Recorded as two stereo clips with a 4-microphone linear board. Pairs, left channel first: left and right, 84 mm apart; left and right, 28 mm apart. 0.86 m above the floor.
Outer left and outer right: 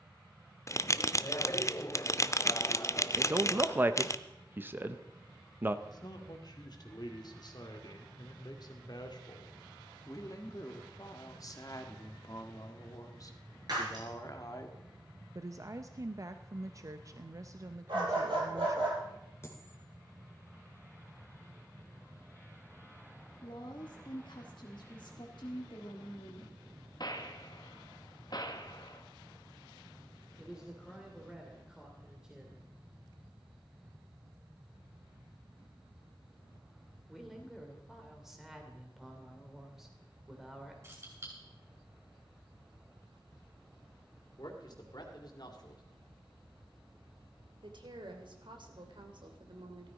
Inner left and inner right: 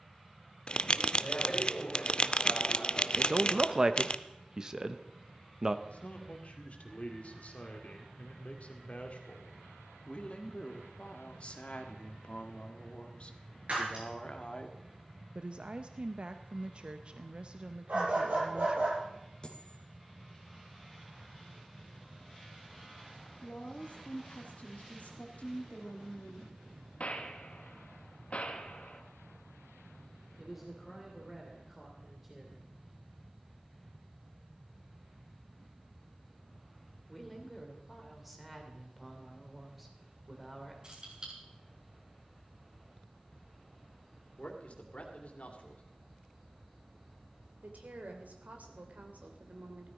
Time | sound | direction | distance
0.7 | a bell | 35° left (ahead or behind) | 0.5 m
3.2 | a man speaking | 25° right (ahead or behind) | 0.8 m
5.8 | a man speaking | 55° left (ahead or behind) | 2.5 m
10.1 | a woman speaking | 45° left (ahead or behind) | 1.9 m
13.7 | breaking glass | 55° right (ahead or behind) | 6 m
15.3 | a woman speaking | 40° right (ahead or behind) | 0.6 m
17.9 | a dog barking | 85° right | 7 m
19.4 | a dropped coin | 30° left (ahead or behind) | 2.5 m
23.4 | a woman speaking | 65° left (ahead or behind) | 1.6 m
27.0 | a gunshot | 55° left (ahead or behind) | 1.4 m
30.4 | a man speaking | 5° right (ahead or behind) | 2.5 m
37.1 | a woman speaking | 5° right (ahead or behind) | 3 m
40.8 | keys jangling | 35° right (ahead or behind) | 7.5 m
44.4 | a man speaking | 55° left (ahead or behind) | 2.5 m
47.6 | a woman speaking | 70° right (ahead or behind) | 2.5 m